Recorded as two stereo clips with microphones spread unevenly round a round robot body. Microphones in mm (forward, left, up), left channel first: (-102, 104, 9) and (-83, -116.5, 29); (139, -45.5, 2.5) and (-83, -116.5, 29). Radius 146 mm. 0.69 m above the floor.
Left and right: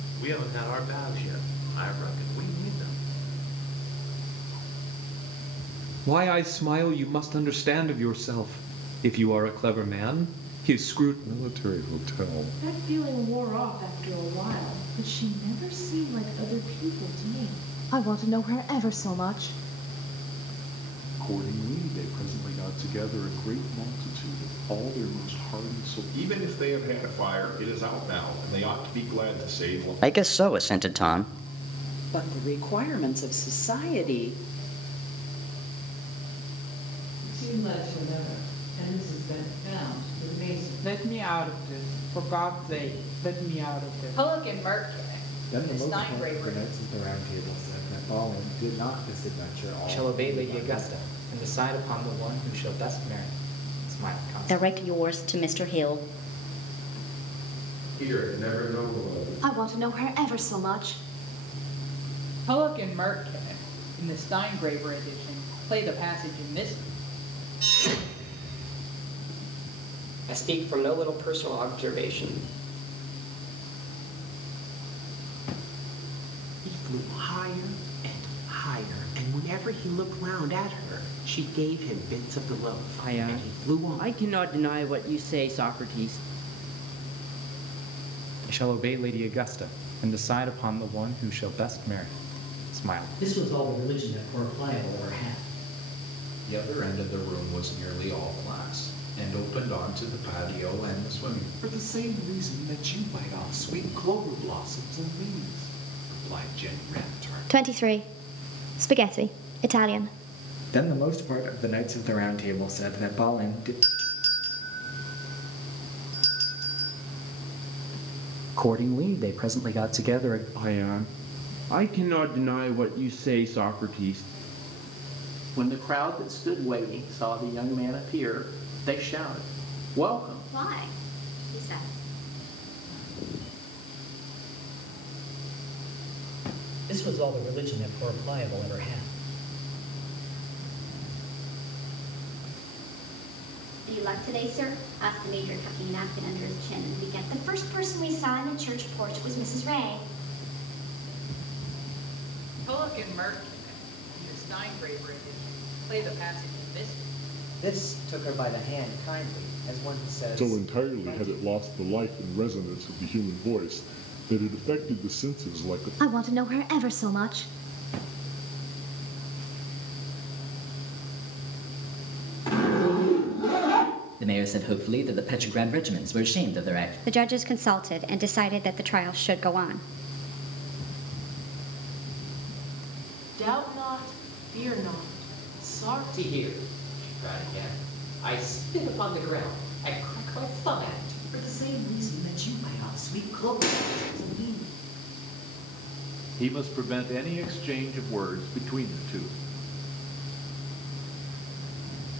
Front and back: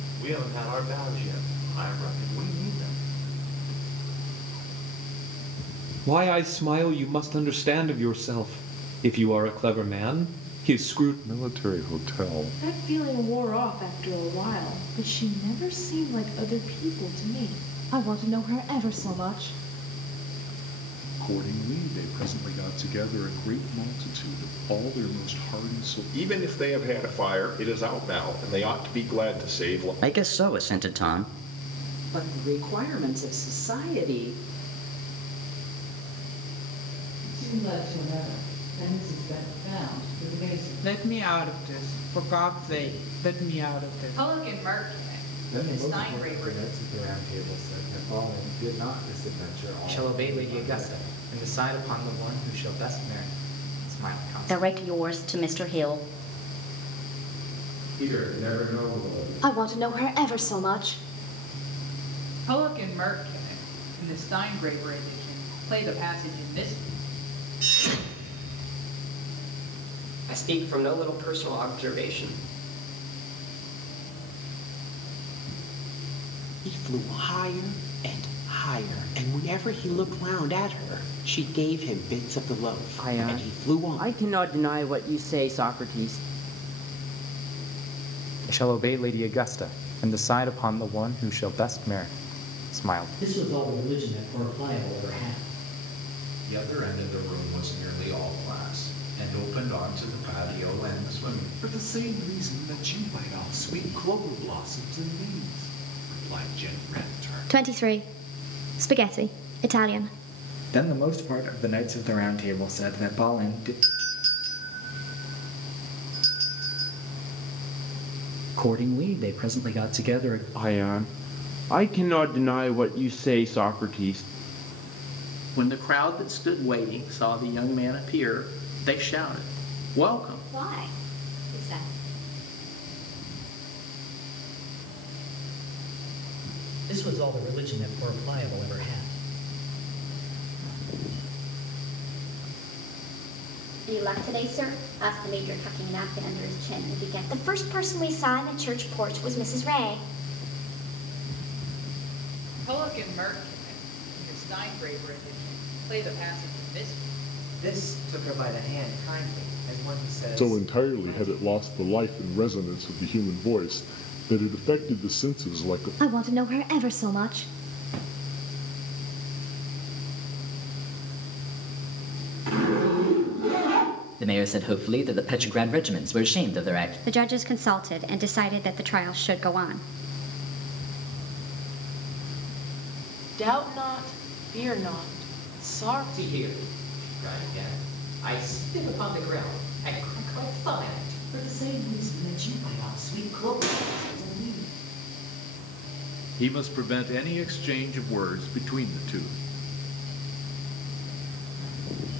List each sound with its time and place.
0.2 s a man speaking: 125° left, 2 m
6.1 s a man speaking: 105° right, 0.7 m
11.2 s a man speaking: 70° right, 0.7 m
12.6 s a woman speaking: 30° right, 2.5 m
17.9 s a woman speaking: 130° left, 0.6 m
21.2 s a man speaking: 15° left, 1.1 m
26.1 s a man speaking: 75° right, 3 m
30.0 s a man speaking: straight behind, 0.6 m
32.1 s a woman speaking: 145° left, 1.4 m
37.2 s a woman speaking: 125° left, 7 m
40.8 s a woman speaking: 15° left, 0.8 m
44.2 s a woman speaking: 160° left, 4 m
45.5 s a man speaking: 140° left, 1.4 m
49.9 s a man speaking: 135° right, 3 m
54.5 s a woman speaking: 95° left, 0.7 m
58.0 s a man speaking: 135° left, 5.5 m
59.4 s a woman speaking: 55° right, 1.8 m
62.5 s a woman speaking: 150° right, 1.5 m
67.6 s a thud: 130° right, 5 m
70.3 s a man speaking: 150° right, 3 m
76.7 s a woman speaking: 45° right, 1.4 m
83.0 s a man speaking: 85° right, 0.6 m
88.5 s a man speaking: 45° right, 0.6 m
93.2 s a man speaking: 125° left, 5.5 m
96.5 s a man speaking: 160° left, 6 m
101.6 s a man speaking: 130° right, 4.5 m
107.5 s a woman speaking: 130° right, 0.6 m
110.7 s a man speaking: 55° left, 1.0 m
113.8 s a doorbell: 155° left, 4 m
118.6 s a man speaking: 155° right, 0.9 m
120.5 s a man speaking: 60° right, 0.6 m
125.6 s a man speaking: 5° right, 1.4 m
130.5 s a woman speaking: 125° left, 2.0 m
136.9 s a man speaking: 135° right, 6.5 m
143.9 s a woman speaking: 90° right, 3 m
147.3 s a woman speaking: 60° right, 3 m
152.7 s a woman speaking: 110° right, 3.5 m
157.5 s a man speaking: 160° left, 3 m
160.4 s a man speaking: 25° right, 0.5 m
166.0 s a woman speaking: 110° right, 0.6 m
172.5 s a zipper: 165° left, 5 m
174.2 s a man speaking: 70° right, 1.3 m
177.1 s a woman speaking: 130° right, 0.7 m
183.4 s a woman speaking: 70° right, 3 m
186.1 s a man speaking: 160° left, 6 m
191.3 s a man speaking: 120° left, 8 m
193.6 s a pop: 140° left, 2.5 m
196.4 s a man speaking: 5° left, 1.0 m